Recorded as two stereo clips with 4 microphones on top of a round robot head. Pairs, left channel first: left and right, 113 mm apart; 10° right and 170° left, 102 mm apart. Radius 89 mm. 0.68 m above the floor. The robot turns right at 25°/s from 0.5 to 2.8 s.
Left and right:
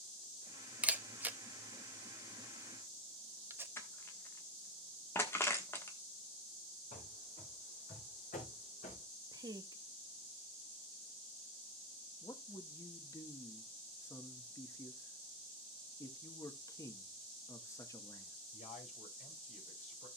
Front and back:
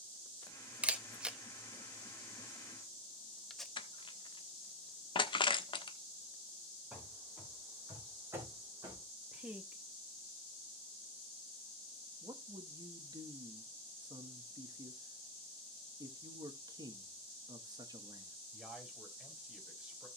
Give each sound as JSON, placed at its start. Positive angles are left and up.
{"t": 0.8, "sound": "a camera shutter", "azimuth_deg": -140, "distance_m": 1.0}
{"t": 3.8, "sound": "crushing", "azimuth_deg": 20, "distance_m": 1.4}
{"t": 6.9, "sound": "running footsteps", "azimuth_deg": 90, "distance_m": 4.0}
{"t": 9.3, "sound": "a woman speaking", "azimuth_deg": -120, "distance_m": 0.9}
{"t": 12.2, "sound": "a man speaking", "azimuth_deg": 145, "distance_m": 1.2}
{"t": 18.5, "sound": "a man speaking", "azimuth_deg": 85, "distance_m": 4.5}